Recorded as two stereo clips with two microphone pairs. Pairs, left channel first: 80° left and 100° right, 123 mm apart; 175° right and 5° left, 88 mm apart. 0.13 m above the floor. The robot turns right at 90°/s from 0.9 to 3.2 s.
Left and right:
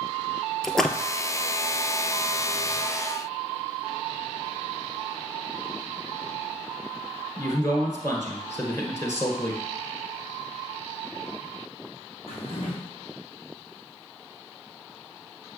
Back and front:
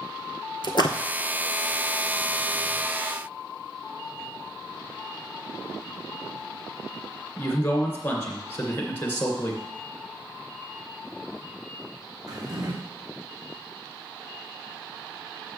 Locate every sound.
0.6 s a splash: 170° left, 0.8 m; by 1.0 s 175° left, 0.8 m
7.4 s a man speaking: 130° left, 2 m
12.3 s a drawer: 45° left, 2.5 m